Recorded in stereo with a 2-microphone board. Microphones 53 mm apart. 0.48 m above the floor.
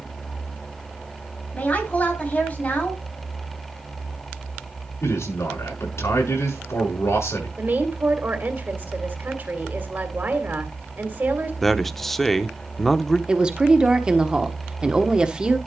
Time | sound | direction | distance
1.5 | a woman speaking | 30° left (ahead or behind) | 3.5 m
5.0 | a man speaking | 65° left (ahead or behind) | 6.5 m
7.6 | a woman speaking | 40° right (ahead or behind) | 2 m
11.6 | a man speaking | 5° left (ahead or behind) | 0.7 m
13.3 | a woman speaking | 20° right (ahead or behind) | 1.1 m